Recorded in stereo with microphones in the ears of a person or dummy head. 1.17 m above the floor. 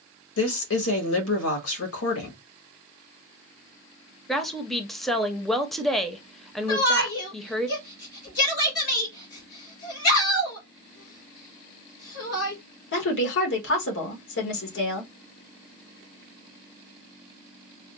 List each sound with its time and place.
0.4 s a woman speaking: 75° left (ahead or behind), 1.4 m
4.3 s a woman speaking: centre (ahead or behind), 0.6 m
6.7 s a shout: 55° left (ahead or behind), 2.5 m
12.9 s a woman speaking: 65° left (ahead or behind), 1.2 m